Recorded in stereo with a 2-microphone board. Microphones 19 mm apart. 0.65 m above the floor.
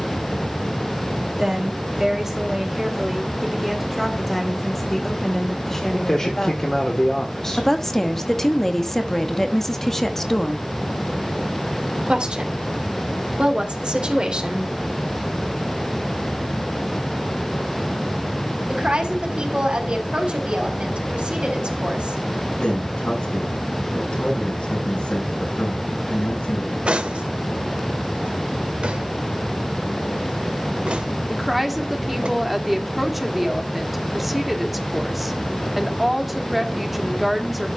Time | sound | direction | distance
1.4 | a woman speaking | 25° right (ahead or behind) | 2.5 m
5.9 | a man speaking | 40° left (ahead or behind) | 1.8 m
7.6 | a woman speaking | 25° left (ahead or behind) | 0.9 m
12.1 | a woman speaking | 50° right (ahead or behind) | 2.5 m
18.7 | a woman speaking | 65° right (ahead or behind) | 4 m
22.6 | a man speaking | 75° left (ahead or behind) | 5.5 m
26.9 | cutlery clinking | 85° right | 1.2 m
31.3 | a woman speaking | 10° right (ahead or behind) | 1.7 m